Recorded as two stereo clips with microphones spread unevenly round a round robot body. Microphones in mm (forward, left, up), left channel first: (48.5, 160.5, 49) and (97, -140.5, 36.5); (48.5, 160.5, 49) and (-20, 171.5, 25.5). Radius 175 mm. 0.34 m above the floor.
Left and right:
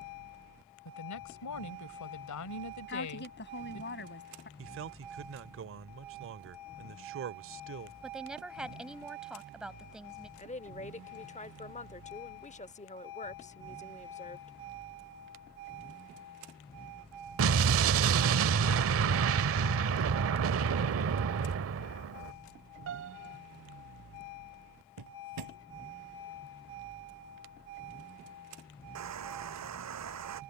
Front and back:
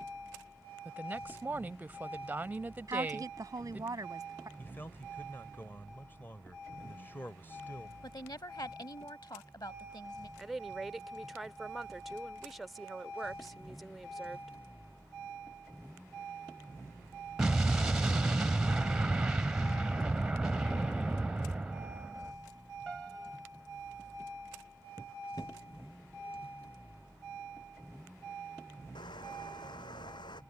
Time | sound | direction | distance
0.8 | a woman speaking | 115° left | ?
2.9 | a woman speaking | 155° left | ?
4.6 | a man speaking | 85° right | ?
8.0 | a woman speaking | 5° left | ?
10.4 | a woman speaking | 130° left | ?
17.4 | an explosion | 115° right | ?
22.9 | a piano | 110° right | ?
25.0 | a drawer | 80° right | ?
28.9 | crushing | 50° right | ?